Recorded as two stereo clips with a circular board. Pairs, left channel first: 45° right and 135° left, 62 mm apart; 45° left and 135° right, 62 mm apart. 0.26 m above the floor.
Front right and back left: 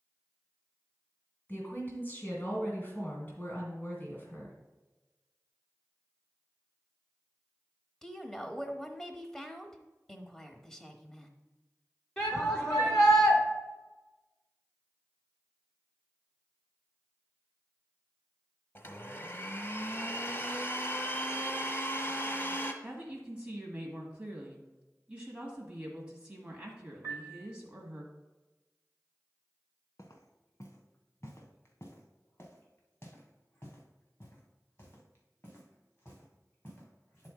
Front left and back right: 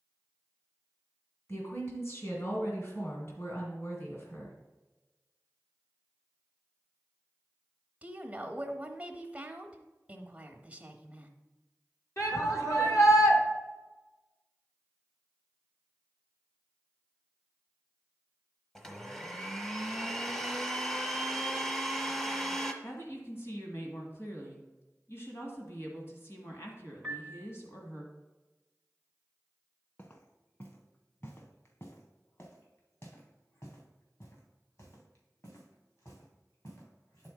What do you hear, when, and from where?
1.5 s a woman speaking: 10° left, 2.0 m
8.0 s a woman speaking: 115° right, 1.0 m
12.2 s a shout: 30° left, 2.5 m
18.8 s a blender: 30° right, 1.2 m
22.8 s a woman speaking: 70° left, 1.6 m
27.0 s a piano: 110° left, 2.0 m
30.0 s footsteps: 10° right, 1.7 m; by 37.3 s 15° left, 5.5 m